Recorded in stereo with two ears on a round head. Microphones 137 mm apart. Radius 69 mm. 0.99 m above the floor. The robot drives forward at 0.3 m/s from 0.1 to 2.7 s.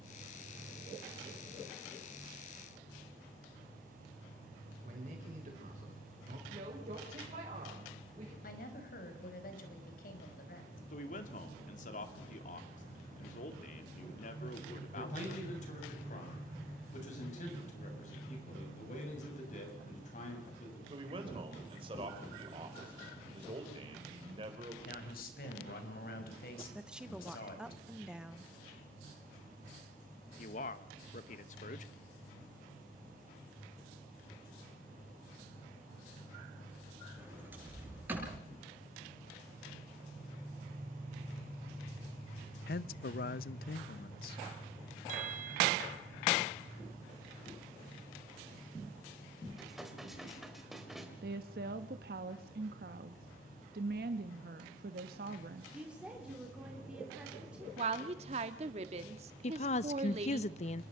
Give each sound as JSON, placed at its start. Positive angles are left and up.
{"t": 4.8, "sound": "a man speaking", "side_deg": -50, "distance_m": 5.5}
{"t": 6.5, "sound": "a woman speaking", "side_deg": -40, "distance_m": 5.5}
{"t": 8.4, "sound": "a woman speaking", "side_deg": 60, "distance_m": 4.5}
{"t": 10.9, "sound": "a man speaking", "side_deg": 55, "distance_m": 3.0}
{"t": 14.9, "sound": "a man speaking", "side_deg": 50, "distance_m": 7.5}
{"t": 20.9, "sound": "a man speaking", "side_deg": -35, "distance_m": 4.0}
{"t": 24.9, "sound": "a man speaking", "side_deg": 65, "distance_m": 5.0}
{"t": 26.8, "sound": "a woman speaking", "side_deg": -5, "distance_m": 1.0}
{"t": 30.4, "sound": "a man speaking", "side_deg": 50, "distance_m": 1.2}
{"t": 37.2, "sound": "a sliding door", "side_deg": -15, "distance_m": 9.5}
{"t": 42.7, "sound": "a man speaking", "side_deg": 65, "distance_m": 0.6}
{"t": 45.1, "sound": "a chime", "side_deg": -55, "distance_m": 2.5}
{"t": 49.6, "sound": "dishes clattering", "side_deg": 0, "distance_m": 3.5}
{"t": 51.2, "sound": "a woman speaking", "side_deg": -65, "distance_m": 1.2}
{"t": 55.7, "sound": "a woman speaking", "side_deg": -5, "distance_m": 3.5}
{"t": 57.8, "sound": "a woman speaking", "side_deg": -40, "distance_m": 1.8}
{"t": 59.4, "sound": "a woman speaking", "side_deg": 45, "distance_m": 0.8}